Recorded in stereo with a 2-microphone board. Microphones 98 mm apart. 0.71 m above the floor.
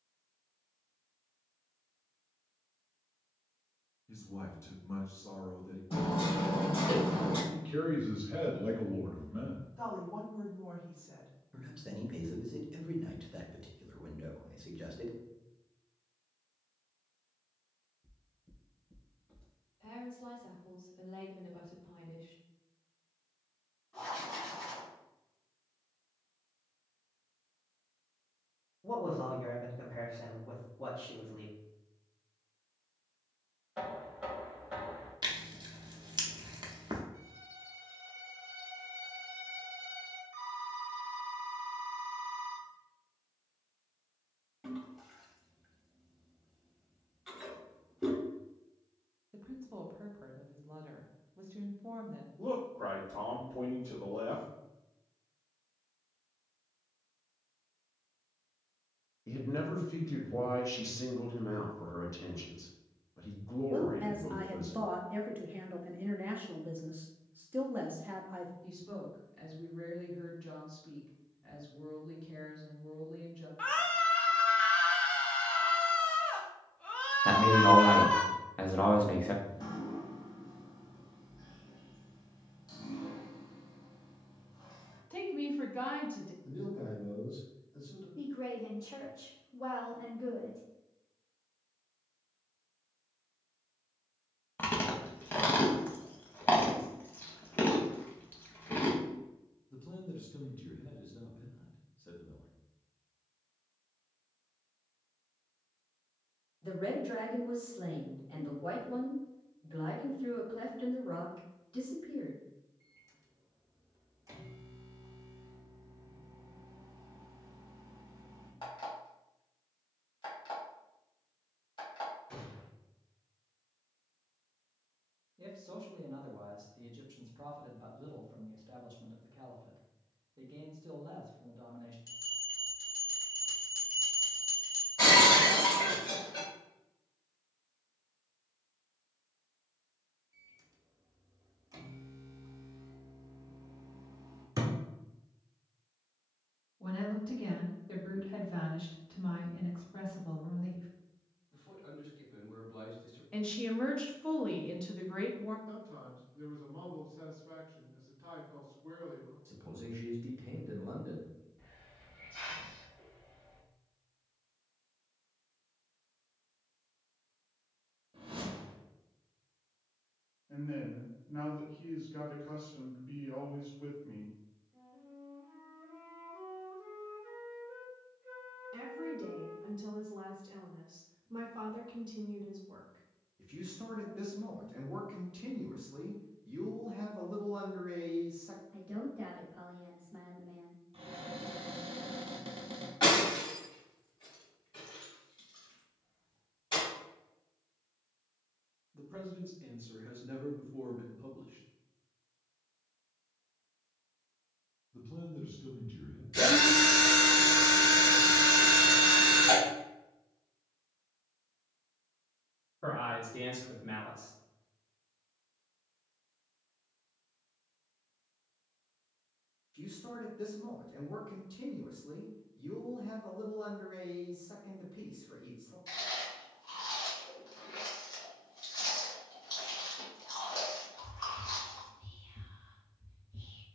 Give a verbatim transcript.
His wife took much sorrow that he was dead. He carries his head like a lord of men. Golly, one word more, he said. Perhaps then he pays a visit every night to that particular window, I suggested. Pare and slice apples and lay them in a buttered pie dish. What was vulgar in comparison with what she was leaving? The principal purport of his letter was to inform them. "Look!" cried Tom, pointing to the left. He had never figured why she singled him out for her attentions, but he gloried as in both I had those thought never to handle an international business, still less had I. He spoke as we rarely heard John speak, as worldly cares and worldly injustice. That made it all right, as it always makes it. Take me for guide to. The new guy knows that so to be great in church, well and good. The plan that has come into your head is not bad, said the miller. The red dragon was slain, and the white one, gliding through a cleft in the rock, disappeared. If socially and otherwise, the Egyptians profited but little from the establishment of the caliphate, they gained still less from the domination. When I looked again, the brute had vanished, to my inexpressible relief. The foot underskipper were obliged to sur- and she emerged fully into the great war. Sometimes there was a mumble of satisfaction as the tide fell squarely across. Supposing she is detained in London. And then, now that he has got accustomed to be always with me. Every day, until his last illness, my father continued his work. If you start at this moment and work continuously, you'll have a little under a sec- I don't doubt it, Pollyanna smiled the man. The president's answer has never before been published. The plan that has come into your head. Her eyes danced with malice. If you start at this moment and work continuously, you'll have a little under a second apiece for each. Sl-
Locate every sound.
4.1 s a man speaking: 30° left (ahead or behind), 0.8 m
5.9 s hammering: 75° left (ahead or behind), 2.0 m
7.5 s a man speaking: 15° right (ahead or behind), 1.0 m
9.8 s a woman speaking: 30° left (ahead or behind), 1.9 m
11.5 s a man speaking: 10° right (ahead or behind), 0.8 m
18.0 s footsteps: 10° left (ahead or behind), 1.0 m
19.8 s a woman speaking: 55° left (ahead or behind), 1.5 m
23.9 s writing: 15° left (ahead or behind), 1.9 m
28.8 s a man speaking: 40° left (ahead or behind), 0.8 m
33.8 s knocking: 10° right (ahead or behind), 1.0 m
35.2 s tearing paper: 45° right (ahead or behind), 0.5 m
37.1 s a violin: 25° right (ahead or behind), 1.0 m
40.3 s a phone ringing: 70° right (ahead or behind), 0.9 m
44.6 s a toilet flushing: 5° right (ahead or behind), 0.6 m
49.3 s a woman speaking: 20° right (ahead or behind), 0.5 m
52.4 s a man speaking: 30° left (ahead or behind), 1.5 m
59.3 s a man speaking: 35° left (ahead or behind), 0.7 m
63.7 s a woman speaking: 20° right (ahead or behind), 0.5 m
68.6 s a woman speaking: 10° left (ahead or behind), 1.5 m
73.6 s a scream: 15° left (ahead or behind), 0.5 m
77.2 s a man speaking: 15° left (ahead or behind), 0.6 m
79.4 s dripping: 45° left (ahead or behind), 1.0 m
85.1 s a woman speaking: 20° left (ahead or behind), 0.6 m
86.4 s a man speaking: 40° left (ahead or behind), 1.7 m
88.2 s a woman speaking: 40° left (ahead or behind), 1.5 m
94.6 s chewing: 20° left (ahead or behind), 0.6 m
99.7 s a man speaking: 15° left (ahead or behind), 0.6 m
106.6 s a woman speaking: 60° left (ahead or behind), 1.6 m
112.8 s a microwave: 35° right (ahead or behind), 0.9 m
118.6 s an alarm clock: 55° left (ahead or behind), 1.3 m
122.3 s a gunshot: 10° left (ahead or behind), 2.0 m
125.4 s a man speaking: 40° right (ahead or behind), 0.6 m
132.1 s a bell: 40° left (ahead or behind), 0.7 m
135.0 s breaking glass: 40° left (ahead or behind), 1.4 m
140.3 s a microwave: 35° right (ahead or behind), 0.5 m
144.6 s a thud: 40° right (ahead or behind), 0.8 m
146.8 s a woman speaking: 60° left (ahead or behind), 1.7 m
151.5 s a man speaking: 50° left (ahead or behind), 1.6 m
153.3 s a woman speaking: 10° left (ahead or behind), 0.6 m
155.7 s a man speaking: 35° right (ahead or behind), 1.3 m
159.4 s a man speaking: 30° right (ahead or behind), 0.9 m
161.6 s a hiss: 15° left (ahead or behind), 1.7 m
168.1 s a whoosh: 65° right (ahead or behind), 0.6 m
170.5 s a man speaking: 25° left (ahead or behind), 1.3 m
174.7 s a flute: 15° right (ahead or behind), 0.8 m
178.7 s a woman speaking: 50° right (ahead or behind), 0.6 m
183.4 s a man speaking: 10° right (ahead or behind), 0.6 m
188.7 s a woman speaking: 15° right (ahead or behind), 1.0 m
190.9 s a cupboard door: 85° right, 0.6 m
193.0 s breaking glass: 55° left (ahead or behind), 1.5 m
198.9 s a man speaking: 20° right (ahead or behind), 0.7 m
204.9 s a man speaking: 15° left (ahead or behind), 0.6 m
206.3 s a drill: 45° left (ahead or behind), 1.8 m
212.8 s a man speaking: 35° left (ahead or behind), 1.6 m
219.7 s a man speaking: 50° left (ahead or behind), 1.3 m
225.9 s chewing: 45° left (ahead or behind), 1.1 m
231.0 s whispering: 25° right (ahead or behind), 1.1 m